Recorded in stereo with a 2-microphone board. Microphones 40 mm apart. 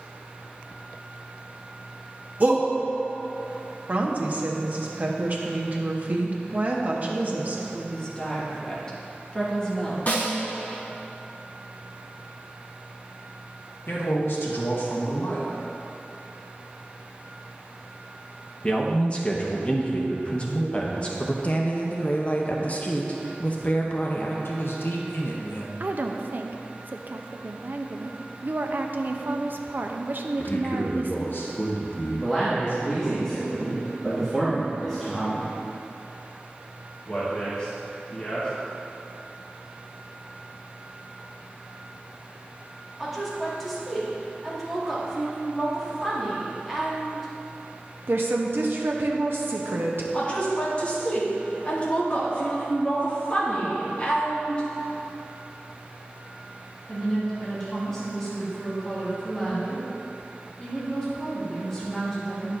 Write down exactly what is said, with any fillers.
Oh! Phronsie, said Missus Pepper, springing to her feet. Why, I thought Joseph, with his dire threat, Freckles knelt. He had hopes to draw from the light. The outline schedule indicated the principal events of a standing in the gray light of the street, with Bear brought out to his deep in it. I don't think, said Catherine angrily, you are acting a father's part and wishing me to marry this. The latter is pleasing, certainly, but the former is charming. What next? He asked. I just went to sleep and woke up feeling rather funny and... There's some disreputable secret. I just went to sleep and woke up feeling rather funny and... And Lieutenant Thomas whispered for a call of command. He would most probably have surmounted them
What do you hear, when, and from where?
2.4 s a shout: 45° right (ahead or behind), 1.1 m
3.9 s a woman speaking: 40° right (ahead or behind), 0.9 m
7.7 s a woman speaking: 20° left (ahead or behind), 1.5 m
10.1 s a snare drum: 40° left (ahead or behind), 1.7 m
13.9 s a man speaking: 70° left (ahead or behind), 1.3 m
18.6 s a man speaking: 30° left (ahead or behind), 0.8 m
21.4 s a woman speaking: 35° left (ahead or behind), 0.6 m
24.4 s a man speaking: 70° left (ahead or behind), 0.7 m
25.8 s a woman speaking: 55° right (ahead or behind), 0.5 m
30.4 s a man speaking: 55° left (ahead or behind), 0.8 m
32.2 s a man speaking: 5° left (ahead or behind), 1.4 m
37.1 s a man speaking: 20° left (ahead or behind), 1.3 m
43.0 s a woman speaking: centre (ahead or behind), 2 m
48.1 s a woman speaking: 65° right (ahead or behind), 0.7 m
50.1 s a woman speaking: 30° left (ahead or behind), 1.8 m
56.9 s a woman speaking: 10° left (ahead or behind), 2 m